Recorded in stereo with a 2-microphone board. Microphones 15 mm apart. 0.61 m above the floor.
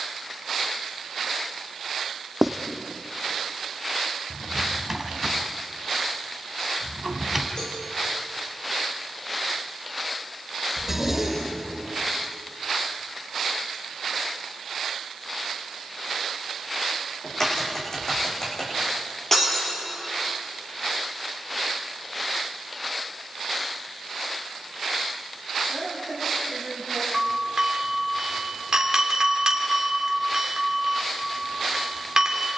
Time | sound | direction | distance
2.4 | writing | 10° right (ahead or behind) | 1.0 m
4.3 | a drawer | 15° right (ahead or behind) | 2 m
7.6 | a cowbell | 55° left (ahead or behind) | 5 m
10.8 | a zipper | 20° right (ahead or behind) | 6.5 m
17.2 | a crack | 30° left (ahead or behind) | 9 m
19.3 | breaking glass | 25° left (ahead or behind) | 8.5 m
25.7 | a woman speaking | 20° left (ahead or behind) | 5.5 m
27.1 | a doorbell | 45° right (ahead or behind) | 2.5 m